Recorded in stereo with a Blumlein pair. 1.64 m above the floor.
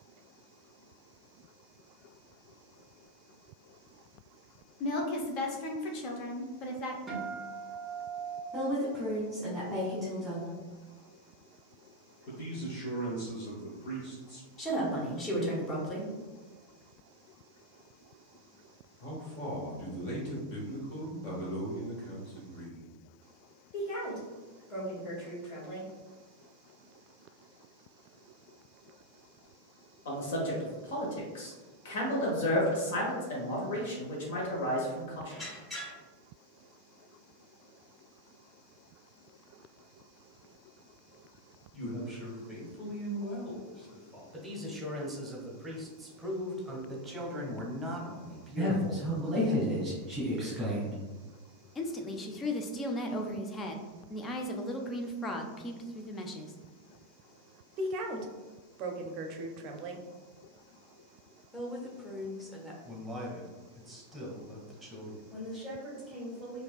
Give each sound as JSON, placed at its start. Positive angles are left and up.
{"t": 4.8, "sound": "a woman speaking", "azimuth_deg": 40, "distance_m": 0.8}
{"t": 7.1, "sound": "a guitar", "azimuth_deg": 0, "distance_m": 1.7}
{"t": 8.5, "sound": "a woman speaking", "azimuth_deg": -10, "distance_m": 1.3}
{"t": 12.3, "sound": "a man speaking", "azimuth_deg": 50, "distance_m": 0.9}
{"t": 14.6, "sound": "a woman speaking", "azimuth_deg": 25, "distance_m": 1.3}
{"t": 19.0, "sound": "a man speaking", "azimuth_deg": 45, "distance_m": 1.5}
{"t": 23.7, "sound": "a woman speaking", "azimuth_deg": 35, "distance_m": 1.9}
{"t": 30.1, "sound": "a man speaking", "azimuth_deg": 55, "distance_m": 1.2}
{"t": 35.3, "sound": "a squeak", "azimuth_deg": 15, "distance_m": 1.8}
{"t": 41.7, "sound": "a man speaking", "azimuth_deg": 15, "distance_m": 1.9}
{"t": 44.3, "sound": "a man speaking", "azimuth_deg": 0, "distance_m": 1.2}
{"t": 46.9, "sound": "a man speaking", "azimuth_deg": -10, "distance_m": 1.1}
{"t": 48.6, "sound": "a man speaking", "azimuth_deg": -5, "distance_m": 1.3}
{"t": 51.8, "sound": "a woman speaking", "azimuth_deg": 20, "distance_m": 0.5}
{"t": 57.8, "sound": "a woman speaking", "azimuth_deg": -40, "distance_m": 0.6}
{"t": 61.5, "sound": "a woman speaking", "azimuth_deg": 10, "distance_m": 1.1}
{"t": 62.9, "sound": "a man speaking", "azimuth_deg": -5, "distance_m": 1.3}
{"t": 65.3, "sound": "a woman speaking", "azimuth_deg": 20, "distance_m": 2.0}